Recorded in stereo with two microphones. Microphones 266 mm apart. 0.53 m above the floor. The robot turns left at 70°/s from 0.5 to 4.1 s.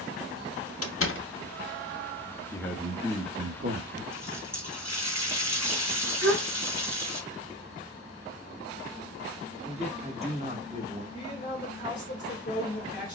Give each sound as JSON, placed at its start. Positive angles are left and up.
{"t": 0.8, "sound": "a door slam", "side_deg": 60, "distance_m": 0.7}
{"t": 2.5, "sound": "a man speaking", "azimuth_deg": 20, "distance_m": 0.9}
{"t": 4.1, "sound": "a running tap", "side_deg": -10, "distance_m": 1.8}
{"t": 6.2, "sound": "a gasp", "side_deg": -45, "distance_m": 0.7}
{"t": 9.6, "sound": "a man speaking", "side_deg": -25, "distance_m": 1.2}
{"t": 11.1, "sound": "a woman speaking", "side_deg": 45, "distance_m": 2.0}